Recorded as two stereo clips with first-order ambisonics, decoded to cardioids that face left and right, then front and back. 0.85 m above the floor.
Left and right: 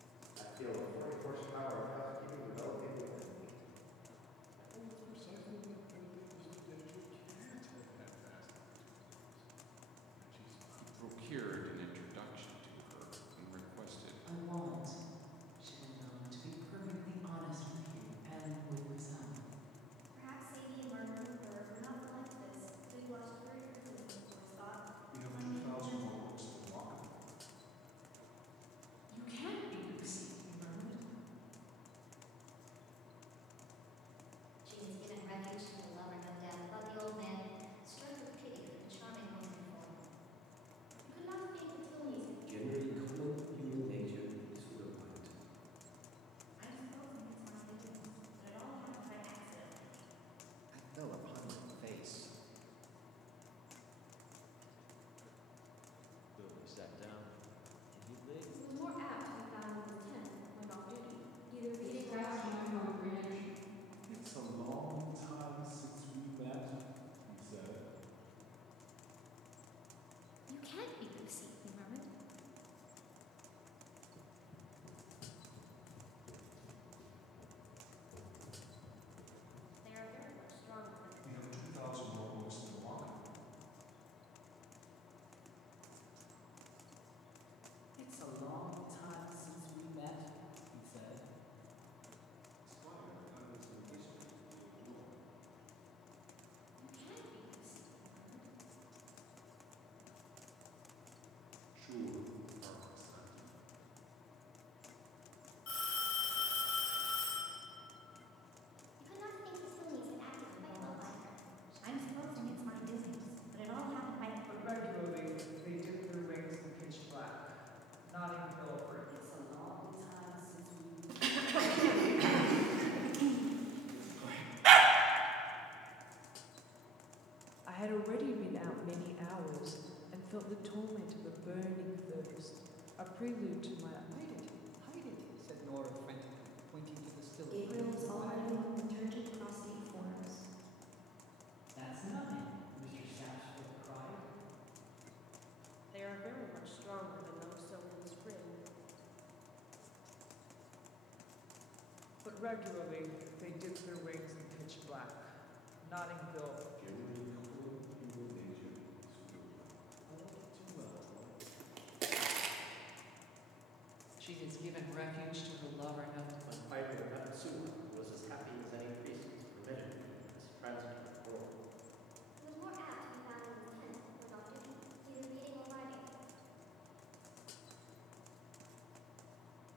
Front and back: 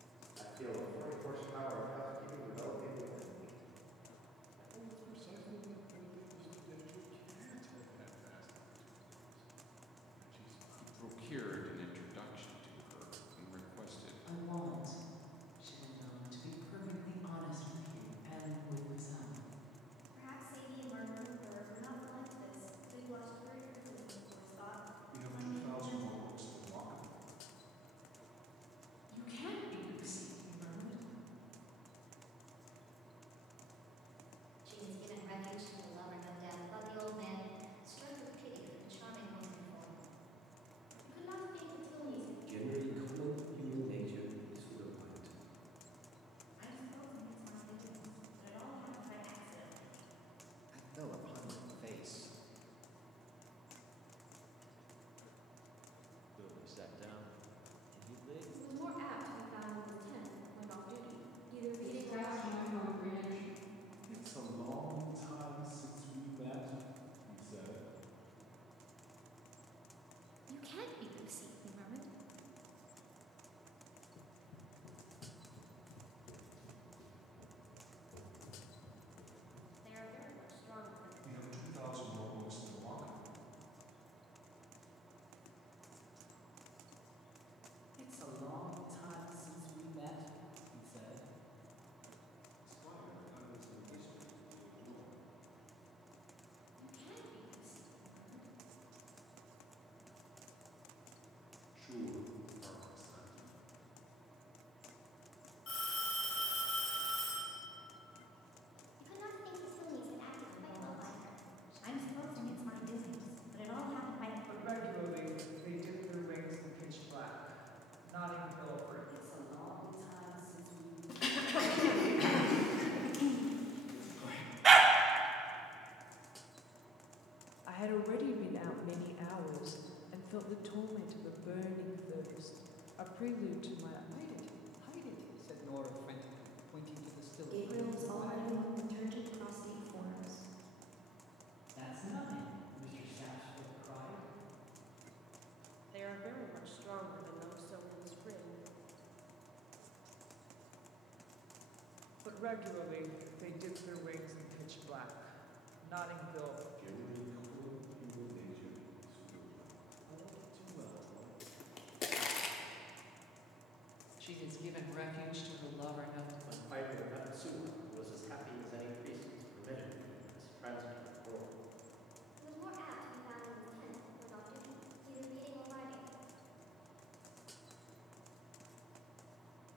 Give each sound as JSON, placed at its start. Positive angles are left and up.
{"t": 0.4, "sound": "a man speaking", "azimuth_deg": 95, "distance_m": 2.5}
{"t": 4.7, "sound": "a man speaking", "azimuth_deg": 135, "distance_m": 0.9}
{"t": 10.8, "sound": "a man speaking", "azimuth_deg": -75, "distance_m": 0.8}
{"t": 14.2, "sound": "a woman speaking", "azimuth_deg": -20, "distance_m": 1.9}
{"t": 20.1, "sound": "a woman speaking", "azimuth_deg": -10, "distance_m": 1.8}
{"t": 25.1, "sound": "a man speaking", "azimuth_deg": 140, "distance_m": 1.6}
{"t": 29.1, "sound": "a woman speaking", "azimuth_deg": 45, "distance_m": 1.7}
{"t": 34.6, "sound": "a woman speaking", "azimuth_deg": 140, "distance_m": 1.8}
{"t": 41.0, "sound": "a woman speaking", "azimuth_deg": -30, "distance_m": 2.5}
{"t": 42.5, "sound": "a man speaking", "azimuth_deg": -140, "distance_m": 1.3}
{"t": 46.6, "sound": "a woman speaking", "azimuth_deg": 25, "distance_m": 2.0}
{"t": 50.7, "sound": "a man speaking", "azimuth_deg": -95, "distance_m": 0.8}
{"t": 56.4, "sound": "a man speaking", "azimuth_deg": 125, "distance_m": 0.6}
{"t": 58.5, "sound": "a woman speaking", "azimuth_deg": 150, "distance_m": 1.4}
{"t": 61.8, "sound": "a woman speaking", "azimuth_deg": 45, "distance_m": 1.1}
{"t": 64.1, "sound": "a man speaking", "azimuth_deg": -90, "distance_m": 0.8}
{"t": 70.5, "sound": "a woman speaking", "azimuth_deg": 130, "distance_m": 0.7}
{"t": 74.2, "sound": "running footsteps", "azimuth_deg": -15, "distance_m": 1.0}
{"t": 79.8, "sound": "a woman speaking", "azimuth_deg": 70, "distance_m": 1.1}
{"t": 81.2, "sound": "a man speaking", "azimuth_deg": 120, "distance_m": 2.0}
{"t": 88.0, "sound": "a man speaking", "azimuth_deg": 90, "distance_m": 1.2}
{"t": 92.6, "sound": "a man speaking", "azimuth_deg": -35, "distance_m": 1.8}
{"t": 96.8, "sound": "a woman speaking", "azimuth_deg": 50, "distance_m": 2.0}
{"t": 101.8, "sound": "a man speaking", "azimuth_deg": -90, "distance_m": 1.1}
{"t": 105.7, "sound": "a phone ringing", "azimuth_deg": 55, "distance_m": 2.5}
{"t": 109.0, "sound": "a woman speaking", "azimuth_deg": 20, "distance_m": 1.4}
{"t": 110.5, "sound": "a woman speaking", "azimuth_deg": 10, "distance_m": 1.2}
{"t": 111.8, "sound": "a woman speaking", "azimuth_deg": -50, "distance_m": 1.2}
{"t": 114.5, "sound": "a woman speaking", "azimuth_deg": 155, "distance_m": 1.9}
{"t": 119.1, "sound": "a man speaking", "azimuth_deg": -50, "distance_m": 2.5}
{"t": 121.1, "sound": "throat clearing", "azimuth_deg": -55, "distance_m": 0.7}
{"t": 124.6, "sound": "a dog barking", "azimuth_deg": -115, "distance_m": 0.5}
{"t": 127.7, "sound": "a woman speaking", "azimuth_deg": 10, "distance_m": 0.6}
{"t": 134.1, "sound": "a man speaking", "azimuth_deg": -40, "distance_m": 0.8}
{"t": 137.5, "sound": "a woman speaking", "azimuth_deg": -170, "distance_m": 1.6}
{"t": 141.8, "sound": "a man speaking", "azimuth_deg": 50, "distance_m": 1.9}
{"t": 145.9, "sound": "a woman speaking", "azimuth_deg": 165, "distance_m": 0.7}
{"t": 152.2, "sound": "a woman speaking", "azimuth_deg": 165, "distance_m": 0.6}
{"t": 156.8, "sound": "a man speaking", "azimuth_deg": 140, "distance_m": 1.6}
{"t": 160.1, "sound": "a man speaking", "azimuth_deg": 150, "distance_m": 0.8}
{"t": 161.4, "sound": "a pop", "azimuth_deg": -50, "distance_m": 0.5}
{"t": 164.2, "sound": "a woman speaking", "azimuth_deg": 35, "distance_m": 0.9}
{"t": 166.5, "sound": "a man speaking", "azimuth_deg": -100, "distance_m": 1.2}
{"t": 172.4, "sound": "a woman speaking", "azimuth_deg": -105, "distance_m": 1.4}